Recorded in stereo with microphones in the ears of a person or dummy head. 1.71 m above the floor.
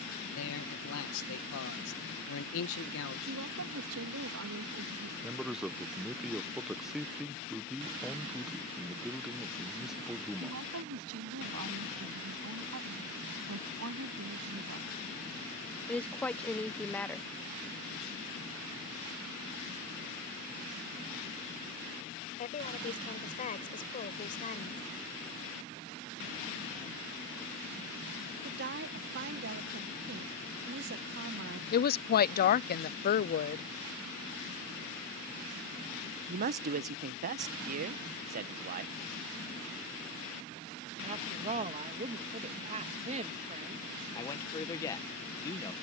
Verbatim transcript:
There, at last, they paused, where an ancient galaxy... Members of the Committee of Public Safety will be on duty in the building of the Municipal Duma. It is quite an easy matter. Every one of these canvas bags is full of loose diamonds. The dye of fine delicate pink is a carmine. It was quite dark in the fir wood. You must do as you think best, dear, said his wife. After all, I wouldn't put it past him, Frank. I went further yet. You know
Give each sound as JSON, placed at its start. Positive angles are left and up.
{"t": 0.3, "sound": "a man speaking", "side_deg": 70}
{"t": 3.3, "sound": "a woman speaking", "side_deg": -85}
{"t": 5.2, "sound": "a man speaking", "side_deg": -5}
{"t": 10.4, "sound": "a woman speaking", "side_deg": -75}
{"t": 15.9, "sound": "a woman speaking", "side_deg": 10}
{"t": 22.4, "sound": "a woman speaking", "side_deg": 40}
{"t": 28.4, "sound": "a woman speaking", "side_deg": -60}
{"t": 31.7, "sound": "a woman speaking", "side_deg": 45}
{"t": 36.3, "sound": "a man speaking", "side_deg": -45}
{"t": 41.0, "sound": "a woman speaking", "side_deg": -35}
{"t": 44.1, "sound": "a man speaking", "side_deg": 20}